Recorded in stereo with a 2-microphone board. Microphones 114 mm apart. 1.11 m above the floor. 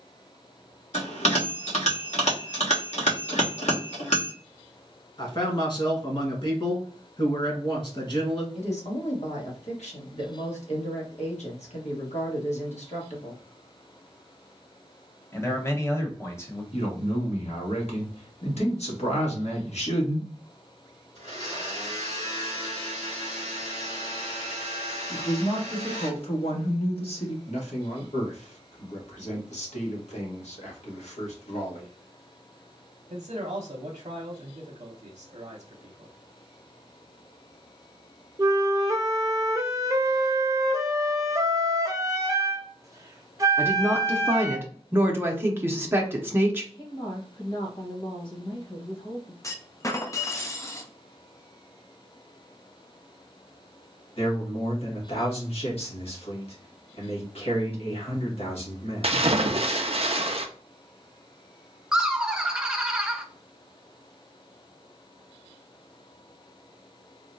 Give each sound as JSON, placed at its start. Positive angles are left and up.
{"t": 0.9, "sound": "a bell", "side_deg": 80, "distance_m": 1.3}
{"t": 5.2, "sound": "a man speaking", "side_deg": 45, "distance_m": 1.5}
{"t": 8.6, "sound": "a woman speaking", "side_deg": 75, "distance_m": 1.3}
{"t": 15.3, "sound": "a man speaking", "side_deg": 25, "distance_m": 1.0}
{"t": 16.7, "sound": "a man speaking", "side_deg": 70, "distance_m": 1.3}
{"t": 21.1, "sound": "a blender", "side_deg": 70, "distance_m": 2.5}
{"t": 25.1, "sound": "a woman speaking", "side_deg": 60, "distance_m": 1.2}
{"t": 27.5, "sound": "a man speaking", "side_deg": 80, "distance_m": 1.3}
{"t": 33.1, "sound": "a man speaking", "side_deg": -80, "distance_m": 0.7}
{"t": 38.4, "sound": "a flute", "side_deg": -30, "distance_m": 0.5}
{"t": 43.6, "sound": "a woman speaking", "side_deg": -20, "distance_m": 0.6}
{"t": 46.7, "sound": "a woman speaking", "side_deg": 45, "distance_m": 1.3}
{"t": 49.4, "sound": "a clunk", "side_deg": 30, "distance_m": 0.6}
{"t": 54.2, "sound": "a man speaking", "side_deg": 60, "distance_m": 1.6}
{"t": 59.0, "sound": "a splash", "side_deg": -60, "distance_m": 0.5}
{"t": 61.9, "sound": "laughter", "side_deg": -5, "distance_m": 0.6}